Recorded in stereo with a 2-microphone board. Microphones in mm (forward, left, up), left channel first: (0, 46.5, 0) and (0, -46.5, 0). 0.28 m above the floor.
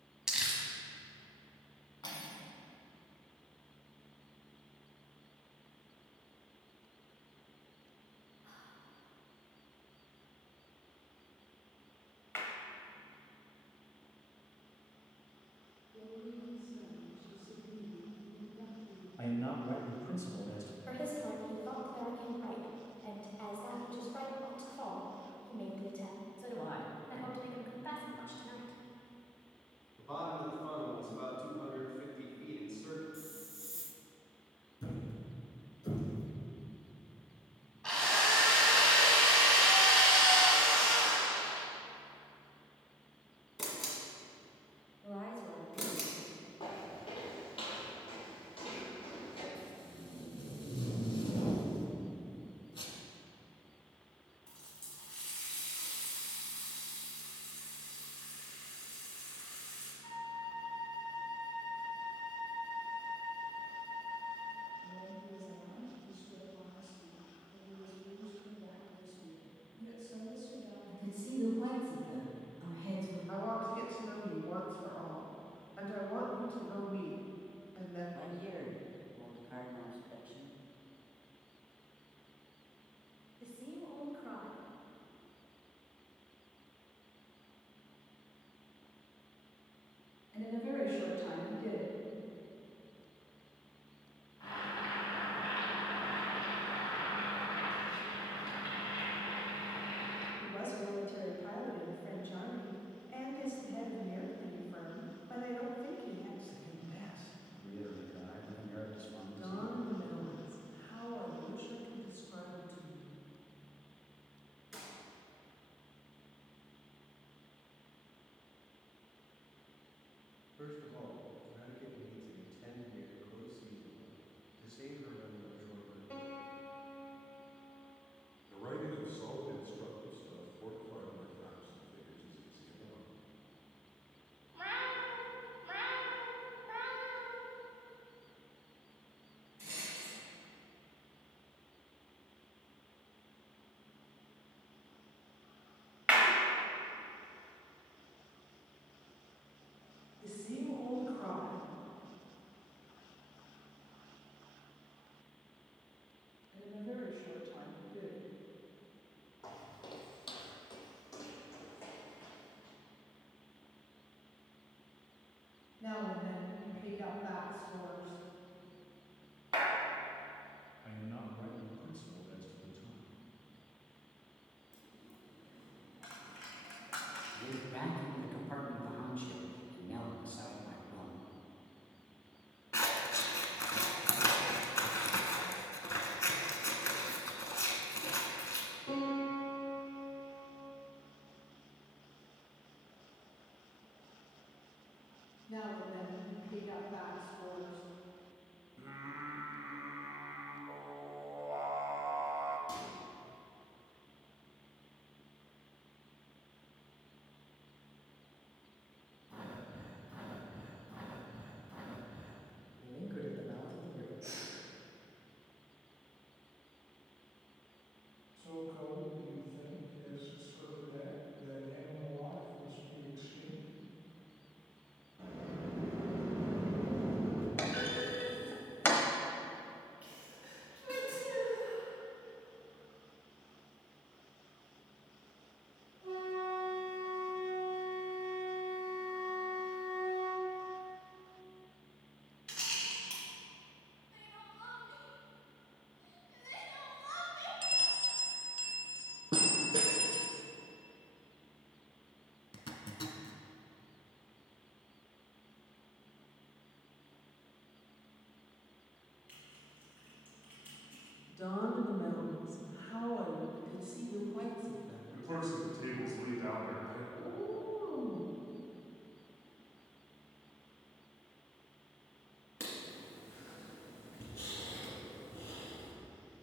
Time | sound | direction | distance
0.3 | crumpling | 5° right (ahead or behind) | 1.2 m
2.0 | cutlery clinking | 55° left (ahead or behind) | 1.3 m
8.4 | whispering | 25° right (ahead or behind) | 1.4 m
12.3 | a clap | 25° left (ahead or behind) | 0.8 m
15.9 | a woman speaking | 25° left (ahead or behind) | 2 m
19.2 | a man speaking | 35° left (ahead or behind) | 1.1 m
20.9 | a woman speaking | 15° left (ahead or behind) | 1.3 m
26.4 | a woman speaking | 25° left (ahead or behind) | 1.4 m
30.0 | a man speaking | 10° left (ahead or behind) | 2 m
33.1 | a hiss | 5° right (ahead or behind) | 0.6 m
34.8 | a thud | 50° left (ahead or behind) | 1.2 m
37.8 | a drill | 10° left (ahead or behind) | 1.4 m
43.6 | a camera shutter | centre (ahead or behind) | 1.8 m
45.0 | a woman speaking | 15° left (ahead or behind) | 0.9 m
46.6 | footsteps | 60° left (ahead or behind) | 1.3 m
49.5 | tape being pulled | 70° left (ahead or behind) | 0.8 m
54.5 | a running tap | 10° left (ahead or behind) | 1.5 m
60.0 | a flute | 45° left (ahead or behind) | 0.8 m
64.8 | a woman speaking | 40° right (ahead or behind) | 1.7 m
70.9 | a woman speaking | 35° right (ahead or behind) | 1.5 m
73.3 | a woman speaking | 15° left (ahead or behind) | 1.3 m
78.1 | a man speaking | 15° right (ahead or behind) | 1.2 m
83.4 | a woman speaking | 15° right (ahead or behind) | 1.1 m
90.3 | a woman speaking | 25° left (ahead or behind) | 2.5 m
94.4 | boiling | 45° left (ahead or behind) | 2 m
100.4 | a woman speaking | 20° left (ahead or behind) | 1.4 m
106.4 | a man speaking | 15° left (ahead or behind) | 1.0 m
109.3 | a woman speaking | 25° left (ahead or behind) | 1.1 m
114.7 | a gunshot | 5° right (ahead or behind) | 1.8 m
120.6 | a man speaking | 10° left (ahead or behind) | 1.0 m
126.1 | a piano | 20° left (ahead or behind) | 0.8 m
128.5 | a man speaking | 20° left (ahead or behind) | 1.3 m
134.5 | a cat meowing | 20° right (ahead or behind) | 0.9 m
139.6 | a rattle | 30° right (ahead or behind) | 2.5 m
146.1 | a clap | 15° right (ahead or behind) | 1.3 m
150.2 | a woman speaking | 10° left (ahead or behind) | 1.4 m
156.5 | a woman speaking | 50° right (ahead or behind) | 1.4 m
159.4 | footsteps | 40° left (ahead or behind) | 0.8 m
165.8 | a woman speaking | 20° left (ahead or behind) | 1.3 m
169.5 | a clap | 55° right (ahead or behind) | 2.5 m
170.8 | a man speaking | 15° left (ahead or behind) | 1.2 m
174.7 | a dropped coin | centre (ahead or behind) | 1.9 m
177.3 | a man speaking | 15° left (ahead or behind) | 1.4 m
182.7 | scissors | 30° left (ahead or behind) | 0.6 m
188.9 | a piano | 65° left (ahead or behind) | 1.1 m
195.5 | a woman speaking | 55° left (ahead or behind) | 2 m
198.8 | singing | 35° right (ahead or behind) | 0.5 m
202.7 | a microwave | 50° left (ahead or behind) | 1.9 m
209.3 | breathing | 15° right (ahead or behind) | 0.6 m
212.8 | a man speaking | 10° left (ahead or behind) | 1.6 m
214.2 | breathing | 30° right (ahead or behind) | 1.1 m
218.4 | a man speaking | 40° right (ahead or behind) | 2 m
225.2 | a sliding door | 25° right (ahead or behind) | 1.2 m
227.6 | a clunk | 25° left (ahead or behind) | 0.7 m
230.0 | a sneeze | 15° right (ahead or behind) | 1.5 m
236.0 | a flute | 75° right (ahead or behind) | 2.5 m
242.5 | a rattle | 10° left (ahead or behind) | 1.5 m
244.1 | crying | 35° left (ahead or behind) | 1.1 m
247.6 | a bell | 80° right | 0.9 m
252.5 | a zipper | 70° left (ahead or behind) | 0.6 m
259.3 | typing on a keyboard | 20° right (ahead or behind) | 2.5 m
261.3 | a woman speaking | 35° left (ahead or behind) | 1.1 m
263.5 | a woman speaking | 10° right (ahead or behind) | 1.2 m
265.1 | a man speaking | 45° right (ahead or behind) | 1.8 m
267.1 | a cat meowing | 45° left (ahead or behind) | 1.3 m
272.6 | writing | 25° left (ahead or behind) | 1.9 m